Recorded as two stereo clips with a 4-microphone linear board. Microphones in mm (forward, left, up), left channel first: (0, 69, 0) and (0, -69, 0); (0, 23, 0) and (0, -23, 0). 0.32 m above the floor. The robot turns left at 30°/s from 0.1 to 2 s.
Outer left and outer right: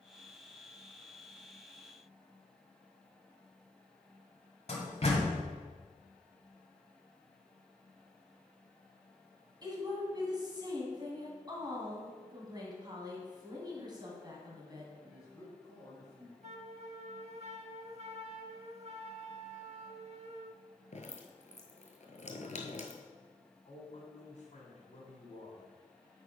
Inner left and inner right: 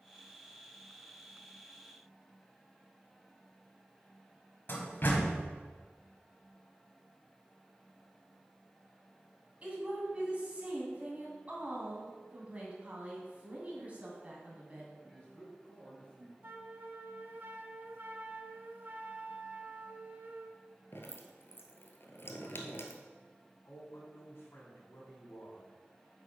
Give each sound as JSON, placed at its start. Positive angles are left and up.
{"t": 4.7, "sound": "a door slam", "side_deg": 50, "distance_m": 1.6}
{"t": 9.6, "sound": "a woman speaking", "side_deg": -30, "distance_m": 3.0}
{"t": 15.0, "sound": "a man speaking", "side_deg": 25, "distance_m": 3.5}
{"t": 16.4, "sound": "a flute", "side_deg": -50, "distance_m": 0.8}
{"t": 20.9, "sound": "dripping", "side_deg": 60, "distance_m": 1.2}
{"t": 23.6, "sound": "a man speaking", "side_deg": 60, "distance_m": 2.5}